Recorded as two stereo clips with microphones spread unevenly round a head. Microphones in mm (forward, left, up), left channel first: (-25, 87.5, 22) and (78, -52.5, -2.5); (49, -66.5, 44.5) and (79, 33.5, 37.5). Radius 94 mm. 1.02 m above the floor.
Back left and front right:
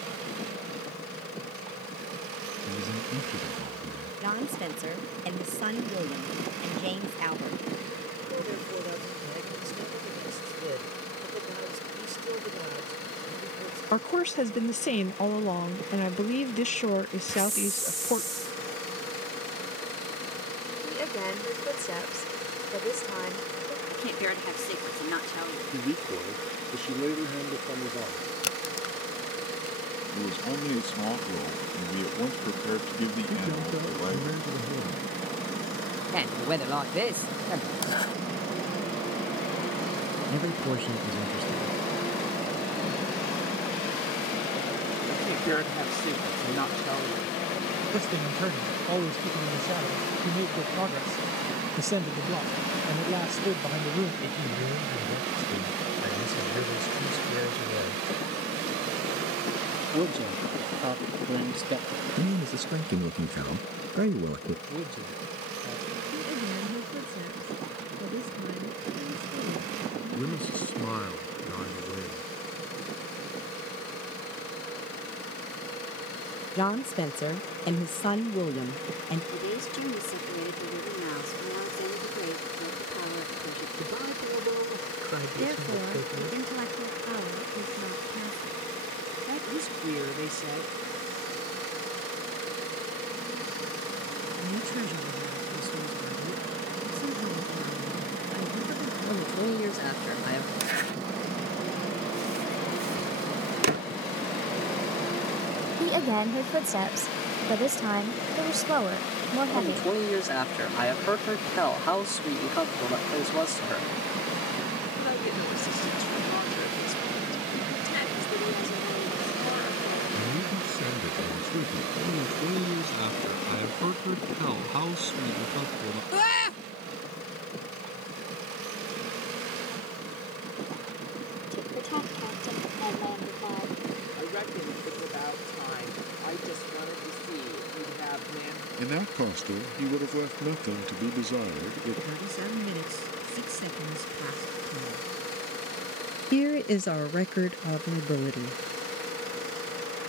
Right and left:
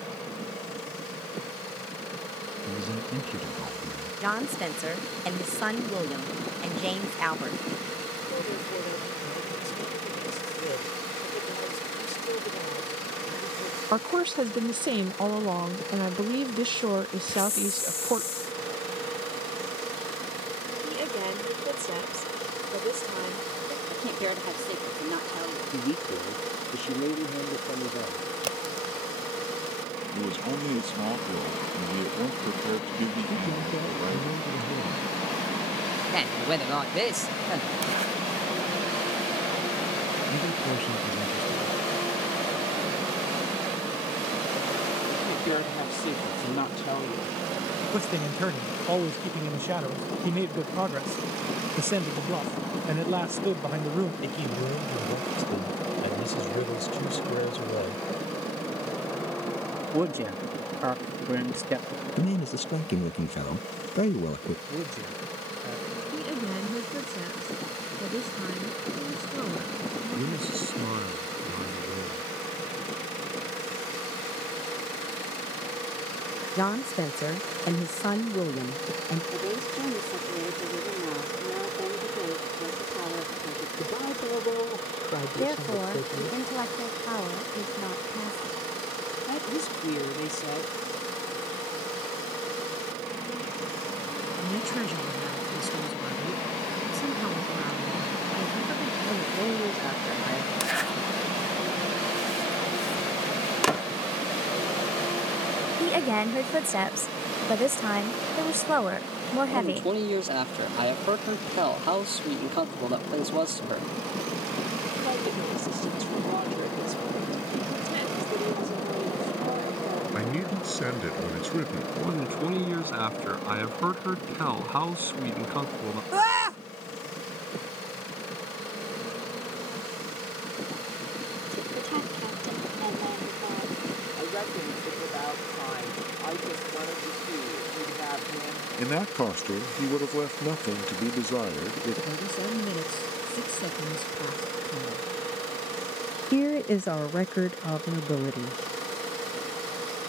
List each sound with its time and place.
2.7 s a man speaking: 5° right
4.2 s a woman speaking: 10° right
8.3 s a man speaking: 110° right
13.9 s a woman speaking: 80° left
17.3 s a hiss: 140° right
20.8 s a woman speaking: 50° left
23.9 s a woman speaking: 125° left
25.7 s a man speaking: 140° right
28.4 s a crack: 135° left
30.1 s a man speaking: 65° left
33.3 s a man speaking: 95° right
36.1 s a man speaking: straight ahead
37.8 s a zipper: 65° left
40.3 s a man speaking: 120° right
45.1 s a woman speaking: 160° right
47.9 s a man speaking: 10° left
54.2 s a man speaking: 90° right
59.9 s a man speaking: 10° left
62.2 s a man speaking: 90° right
64.7 s a man speaking: 10° left
66.1 s a woman speaking: 15° right
70.2 s a man speaking: 45° left
76.6 s a woman speaking: 170° right
79.3 s a woman speaking: 160° left
83.8 s a man speaking: 70° right
85.4 s a woman speaking: 45° right
89.3 s a woman speaking: 100° right
94.4 s a woman speaking: 15° right
99.0 s a man speaking: 170° left
100.6 s a zipper: 20° right
105.8 s a woman speaking: 10° left
109.5 s a man speaking: 50° left
115.0 s a woman speaking: 115° left
120.1 s a man speaking: 15° right
122.0 s a man speaking: straight ahead
126.1 s a scream: 115° left
131.5 s a woman speaking: 70° left
134.2 s a woman speaking: straight behind
138.8 s a man speaking: 40° right
142.1 s a woman speaking: 65° right
146.3 s a woman speaking: 175° left